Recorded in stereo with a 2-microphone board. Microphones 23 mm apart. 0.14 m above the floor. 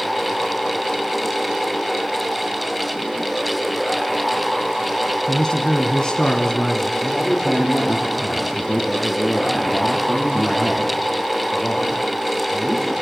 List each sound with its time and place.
5.3 s a man speaking: 25° left (ahead or behind), 1.7 m
7.0 s a man speaking: 15° left (ahead or behind), 6 m